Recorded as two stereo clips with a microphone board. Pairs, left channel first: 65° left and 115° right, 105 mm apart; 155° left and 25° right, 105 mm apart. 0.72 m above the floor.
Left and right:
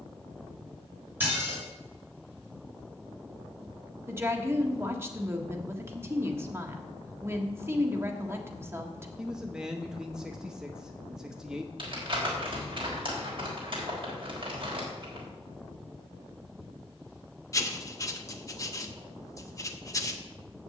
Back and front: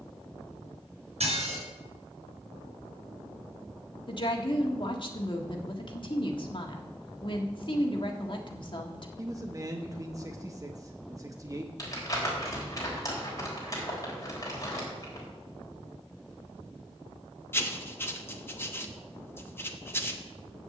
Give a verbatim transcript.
The dragoon watched the movement with a continued smile, when, seeming to recollect himself, He was a man between sixty-six and sixty-eight.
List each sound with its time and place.
1.2 s dishes clattering: 40° right, 6 m
4.1 s a woman speaking: 175° right, 1.5 m
9.2 s a man speaking: 35° right, 1.0 m
11.8 s crumpling: 145° right, 4 m
17.5 s writing: 105° left, 0.9 m